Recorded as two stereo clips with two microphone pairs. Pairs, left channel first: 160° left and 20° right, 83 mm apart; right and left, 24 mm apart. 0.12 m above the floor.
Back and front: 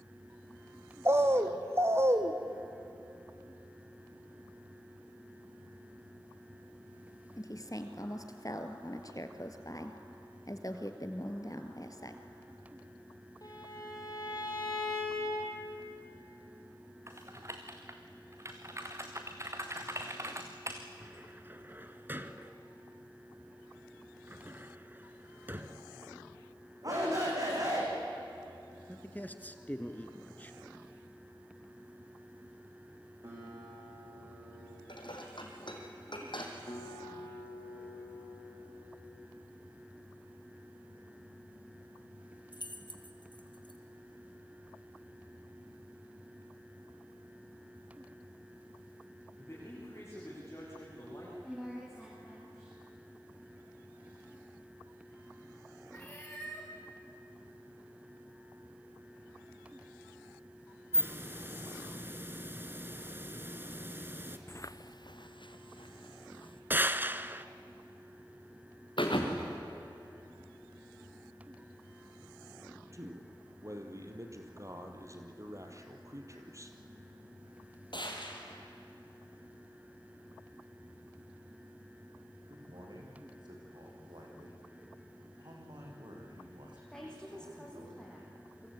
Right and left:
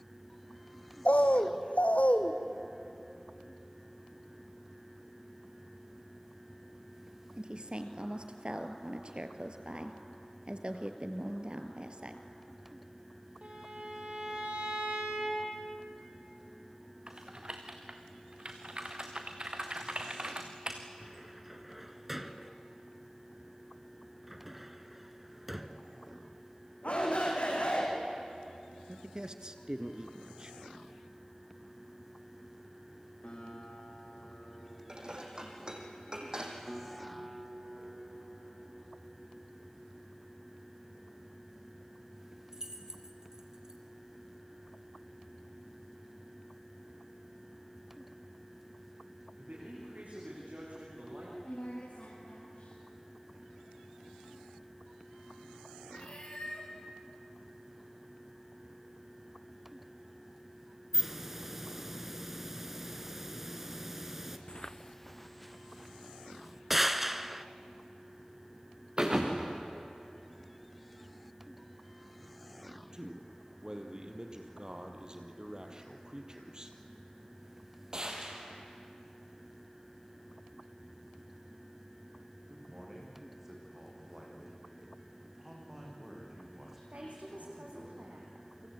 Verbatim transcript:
And he sank, almost fell on a chair close by, as though he had been mown down by a scythe. The guests didn't eat much. Whether the image of God is in irrational creatures. Good morning, said Paul politely. Upon my word, you must. Thanks to this pleasant letter.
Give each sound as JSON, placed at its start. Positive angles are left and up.
{"t": 1.1, "sound": "a bird", "azimuth_deg": -80, "distance_m": 2.5}
{"t": 7.4, "sound": "a woman speaking", "azimuth_deg": 130, "distance_m": 2.5}
{"t": 13.4, "sound": "a violin", "azimuth_deg": 120, "distance_m": 5.0}
{"t": 17.1, "sound": "typing on a keyboard", "azimuth_deg": 35, "distance_m": 3.0}
{"t": 21.0, "sound": "a cupboard door", "azimuth_deg": 15, "distance_m": 1.4}
{"t": 26.8, "sound": "a shout", "azimuth_deg": -65, "distance_m": 9.0}
{"t": 28.9, "sound": "a man speaking", "azimuth_deg": 110, "distance_m": 1.6}
{"t": 33.2, "sound": "a guitar", "azimuth_deg": -65, "distance_m": 9.0}
{"t": 34.9, "sound": "dishes clattering", "azimuth_deg": 145, "distance_m": 4.5}
{"t": 36.7, "sound": "a guitar", "azimuth_deg": 155, "distance_m": 6.5}
{"t": 42.5, "sound": "keys jangling", "azimuth_deg": 150, "distance_m": 3.0}
{"t": 49.4, "sound": "a man speaking", "azimuth_deg": 105, "distance_m": 9.5}
{"t": 51.4, "sound": "a woman speaking", "azimuth_deg": -115, "distance_m": 6.5}
{"t": 55.9, "sound": "a cat meowing", "azimuth_deg": -130, "distance_m": 6.0}
{"t": 60.9, "sound": "a hiss", "azimuth_deg": 20, "distance_m": 1.9}
{"t": 64.5, "sound": "footsteps", "azimuth_deg": -140, "distance_m": 0.6}
{"t": 66.7, "sound": "a gunshot", "azimuth_deg": 15, "distance_m": 0.8}
{"t": 69.0, "sound": "a thud", "azimuth_deg": 145, "distance_m": 5.0}
{"t": 72.9, "sound": "a man speaking", "azimuth_deg": 30, "distance_m": 3.0}
{"t": 77.9, "sound": "a gunshot", "azimuth_deg": 145, "distance_m": 4.0}
{"t": 82.5, "sound": "a man speaking", "azimuth_deg": 10, "distance_m": 7.5}
{"t": 86.9, "sound": "a woman speaking", "azimuth_deg": 80, "distance_m": 8.0}